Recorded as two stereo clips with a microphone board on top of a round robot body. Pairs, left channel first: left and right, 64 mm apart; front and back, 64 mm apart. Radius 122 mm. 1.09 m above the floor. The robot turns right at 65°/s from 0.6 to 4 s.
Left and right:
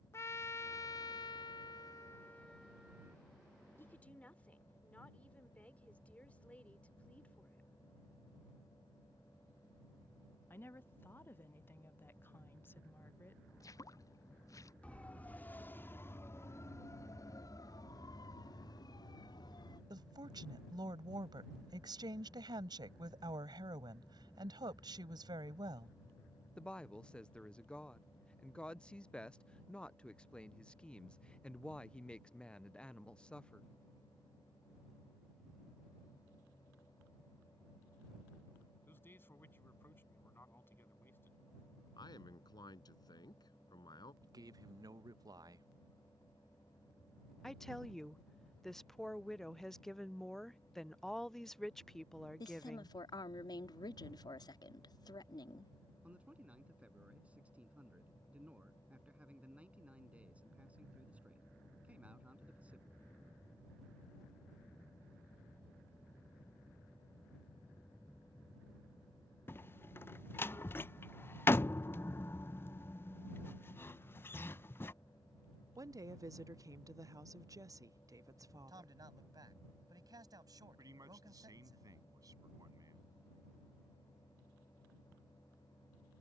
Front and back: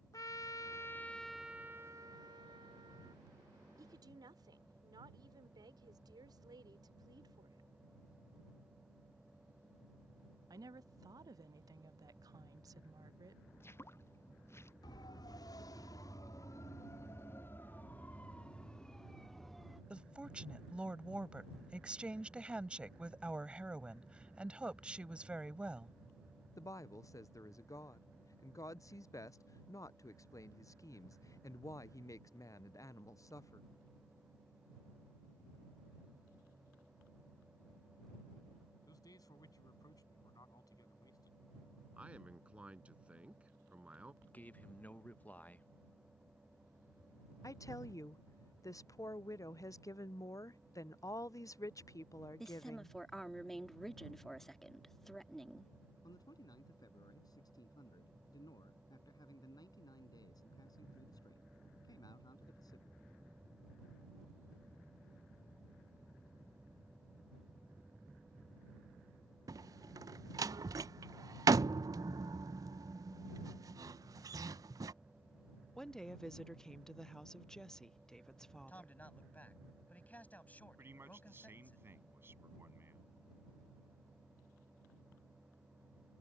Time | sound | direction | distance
0.1 | a trumpet | 40° left | ?
3.8 | a woman speaking | 145° left | ?
10.5 | a woman speaking | 150° left | ?
13.5 | footsteps | 55° left | ?
14.8 | a siren | 20° left | ?
19.9 | a woman speaking | 105° right | ?
26.6 | a woman speaking | 15° left | ?
38.9 | a man speaking | 30° left | ?
42.0 | a man speaking | 105° left | ?
44.2 | a man speaking | 65° right | ?
47.4 | a woman speaking | 5° left | ?
52.4 | a woman speaking | 85° left | ?
56.0 | a man speaking | 20° right | ?
69.5 | a door slam | 145° left | ?
75.8 | a woman speaking | 80° right | ?
78.7 | a man speaking | 65° right | ?
80.8 | a man speaking | 125° right | ?